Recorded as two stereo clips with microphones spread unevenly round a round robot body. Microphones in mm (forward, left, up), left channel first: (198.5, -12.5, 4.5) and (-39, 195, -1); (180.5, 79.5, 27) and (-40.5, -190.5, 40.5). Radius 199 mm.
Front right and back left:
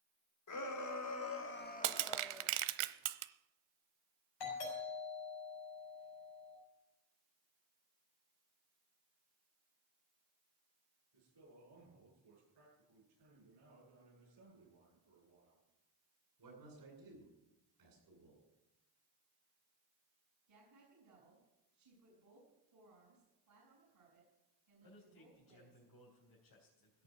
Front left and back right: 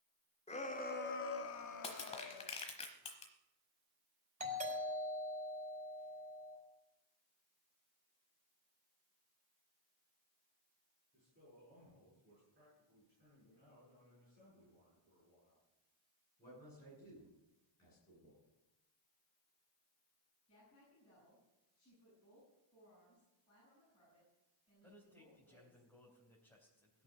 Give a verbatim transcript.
This fellow Umholtz was practically turning them out on an assembly line for a while. "What must I do?" asked the wolf. Jackknifing double, she put both forearms flat on the carpet and Let us lifted take both the gems legs. and gold from the chests and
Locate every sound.
0.5 s a shout: 20° right, 2 m; by 2.5 s 55° left, 1.7 m
1.8 s crushing: 125° left, 0.9 m
4.4 s a doorbell: 60° right, 5.5 m
11.1 s a man speaking: 160° left, 10 m
16.4 s a man speaking: 135° left, 9.5 m
20.5 s a woman speaking: 130° left, 6 m
24.8 s a man speaking: 35° right, 3.5 m